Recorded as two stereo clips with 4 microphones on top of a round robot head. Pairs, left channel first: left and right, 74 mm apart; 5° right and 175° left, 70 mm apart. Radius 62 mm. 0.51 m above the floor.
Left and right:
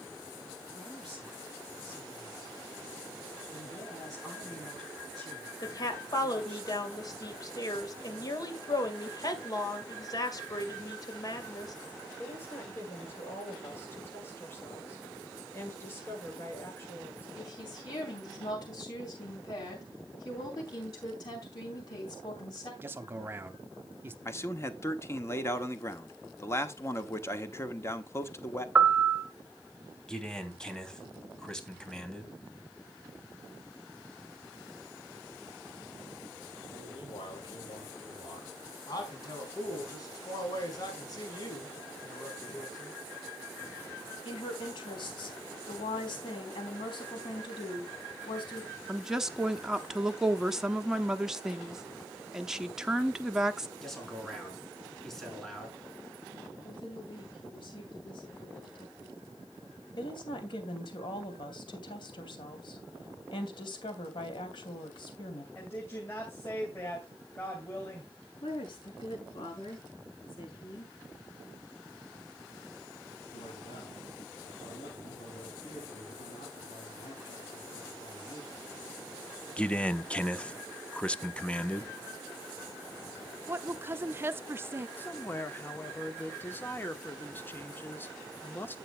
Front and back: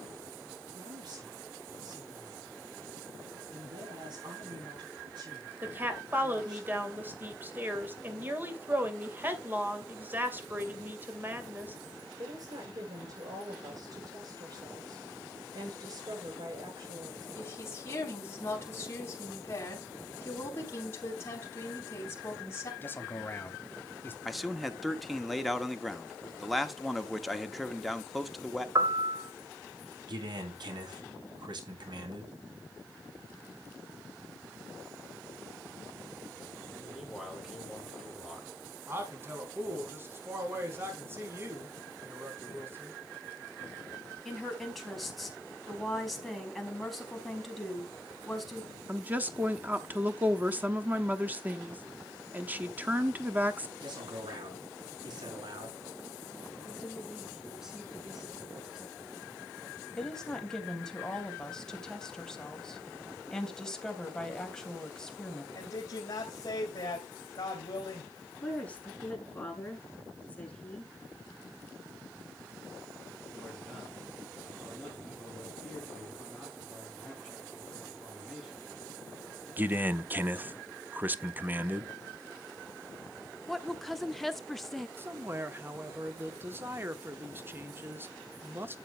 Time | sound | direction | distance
0.7 | a woman speaking | 175° left | 8 m
5.6 | a woman speaking | 120° left | 2.5 m
12.2 | a woman speaking | 150° left | 8.5 m
17.4 | a woman speaking | 50° left | 4 m
22.8 | a man speaking | 45° right | 0.9 m
24.2 | a man speaking | 90° left | 1.4 m
28.8 | a piano | 145° right | 1.7 m
30.1 | a man speaking | 170° left | 3 m
36.7 | a man speaking | 90° left | 7.5 m
38.9 | a man speaking | 120° left | 5 m
44.2 | a woman speaking | 85° left | 4.5 m
48.9 | a woman speaking | 165° right | 1.1 m
53.8 | a man speaking | 175° left | 5 m
56.6 | a woman speaking | 95° left | 6 m
60.0 | a woman speaking | 80° left | 3 m
65.5 | a woman speaking | 25° left | 2.5 m
68.4 | a woman speaking | 65° left | 5 m
73.3 | a man speaking | 80° left | 5 m
79.6 | a man speaking | 150° left | 0.7 m
83.5 | a woman speaking | 90° right | 0.7 m
85.0 | a man speaking | 135° left | 1.2 m